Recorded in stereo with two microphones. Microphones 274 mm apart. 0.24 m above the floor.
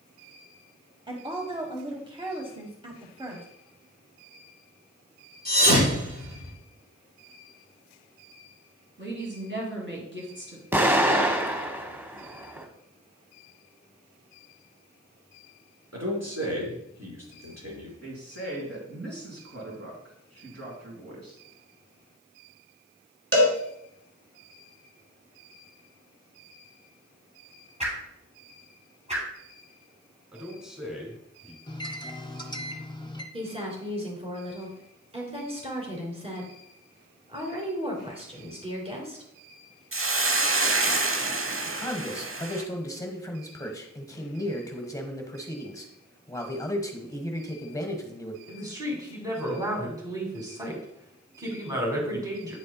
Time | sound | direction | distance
1.1 | a woman speaking | 20° right (ahead or behind) | 1.0 m
5.5 | a thud | 45° right (ahead or behind) | 3.5 m
9.0 | a woman speaking | 45° right (ahead or behind) | 1.7 m
10.7 | an explosion | 10° right (ahead or behind) | 0.9 m
15.9 | a man speaking | 65° right (ahead or behind) | 3 m
18.0 | a woman speaking | 60° right (ahead or behind) | 3 m
23.3 | a cowbell | 50° right (ahead or behind) | 2 m
27.8 | a whoosh | 25° right (ahead or behind) | 3 m
30.3 | a man speaking | centre (ahead or behind) | 2.5 m
31.7 | a microwave | 15° left (ahead or behind) | 0.7 m
33.3 | a woman speaking | 20° right (ahead or behind) | 3 m
39.9 | a hiss | 50° right (ahead or behind) | 0.6 m
41.7 | a man speaking | 15° left (ahead or behind) | 1.0 m
48.5 | a woman speaking | 15° right (ahead or behind) | 2 m